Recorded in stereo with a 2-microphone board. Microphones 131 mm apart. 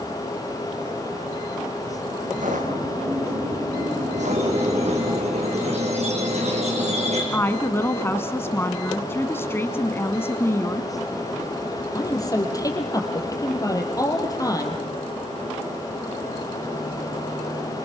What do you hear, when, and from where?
2.2 s footsteps: 80° right, 7.5 m; by 5.3 s 50° right (ahead or behind), 6 m
4.3 s a squeak: 55° right (ahead or behind), 6 m
7.3 s a woman speaking: 20° left (ahead or behind), 1.3 m
11.9 s a woman speaking: 25° left (ahead or behind), 4.5 m